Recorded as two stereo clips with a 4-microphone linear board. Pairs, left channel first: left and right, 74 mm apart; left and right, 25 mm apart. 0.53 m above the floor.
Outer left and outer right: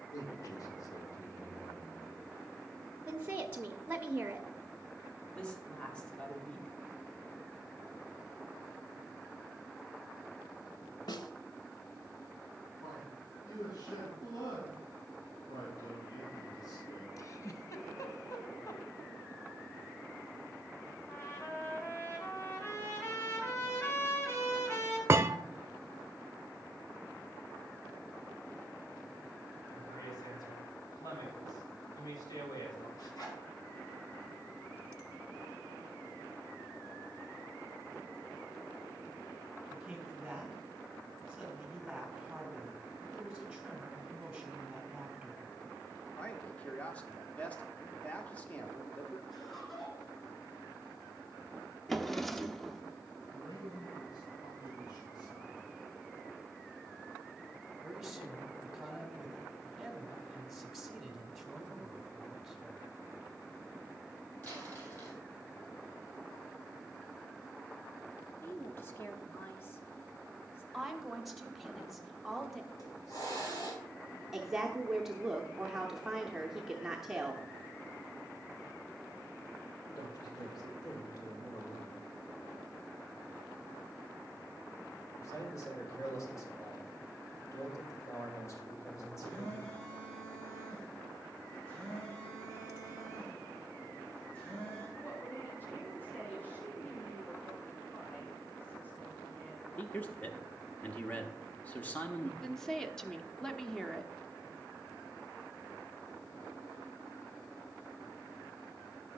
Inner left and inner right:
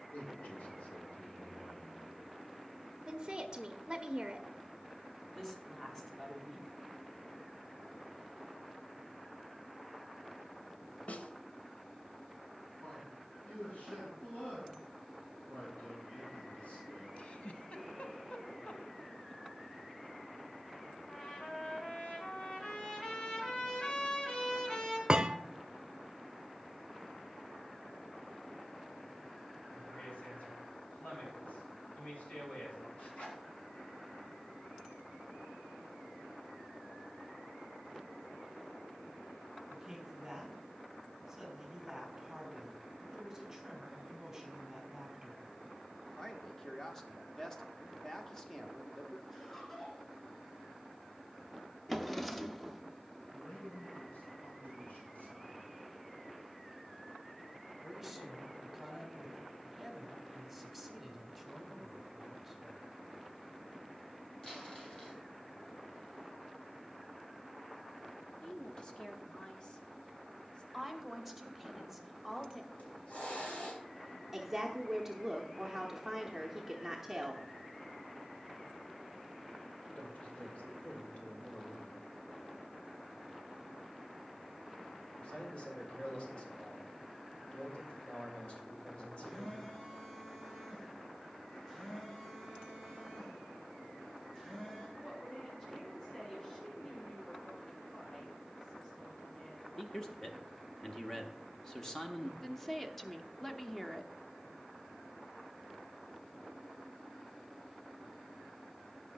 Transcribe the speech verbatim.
Then say it to me. Let me hear it. This lasts about a week. You have shed blood. Why don't you give me the switch? You may stay away, everyone. You came for that? Suddenly he laughed heartily. There was a tremor of emotion in that laughter. Finally, curiosity got the best of him. Back he scampered, deliberately. Very soon, the cunning little animal had succeeded in throwing a rope over his head. You were to scare the mice. I'm going to do penance. I'll take... Exactly where to look or how to find her, he could not tell. The doctor thinks that things are more likely. The scientists under careless disapply. The guilt of the flower mouse will be evident soon. What would Aunt Jane say if she knew you were going to fight? Sister Mary. Here's the bit. And he read, Sir Simon... Then say it to me. Let me hear it.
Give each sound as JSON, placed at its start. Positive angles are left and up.
{"t": 0.1, "sound": "a man speaking", "side_deg": 50, "distance_m": 1.7}
{"t": 3.1, "sound": "a woman speaking", "side_deg": -25, "distance_m": 0.7}
{"t": 5.3, "sound": "a woman speaking", "side_deg": 15, "distance_m": 2.0}
{"t": 11.1, "sound": "a snare drum", "side_deg": 70, "distance_m": 0.9}
{"t": 12.8, "sound": "a man speaking", "side_deg": 55, "distance_m": 4.0}
{"t": 17.2, "sound": "a giggle", "side_deg": 50, "distance_m": 1.0}
{"t": 21.1, "sound": "a trumpet", "side_deg": 35, "distance_m": 2.0}
{"t": 25.1, "sound": "a thud", "side_deg": -35, "distance_m": 0.6}
{"t": 29.7, "sound": "a man speaking", "side_deg": 70, "distance_m": 5.0}
{"t": 33.0, "sound": "a zipper", "side_deg": 55, "distance_m": 3.5}
{"t": 39.7, "sound": "a man speaking", "side_deg": -5, "distance_m": 3.5}
{"t": 46.2, "sound": "a man speaking", "side_deg": 20, "distance_m": 1.2}
{"t": 49.3, "sound": "laughter", "side_deg": 0, "distance_m": 5.0}
{"t": 51.9, "sound": "a drawer", "side_deg": 0, "distance_m": 0.6}
{"t": 53.3, "sound": "a man speaking", "side_deg": 65, "distance_m": 4.0}
{"t": 57.8, "sound": "a man speaking", "side_deg": -5, "distance_m": 1.8}
{"t": 64.4, "sound": "crumpling", "side_deg": 30, "distance_m": 5.0}
{"t": 68.4, "sound": "a woman speaking", "side_deg": 30, "distance_m": 1.2}
{"t": 70.7, "sound": "a woman speaking", "side_deg": 0, "distance_m": 1.4}
{"t": 72.7, "sound": "a hiss", "side_deg": 55, "distance_m": 3.0}
{"t": 74.3, "sound": "a woman speaking", "side_deg": -5, "distance_m": 0.9}
{"t": 79.9, "sound": "a man speaking", "side_deg": 60, "distance_m": 2.5}
{"t": 85.2, "sound": "a man speaking", "side_deg": 45, "distance_m": 3.0}
{"t": 89.2, "sound": "a phone buzzing", "side_deg": 20, "distance_m": 6.0}
{"t": 95.0, "sound": "a woman speaking", "side_deg": 25, "distance_m": 4.5}
{"t": 99.8, "sound": "a man speaking", "side_deg": 20, "distance_m": 0.9}
{"t": 102.4, "sound": "a woman speaking", "side_deg": 5, "distance_m": 0.8}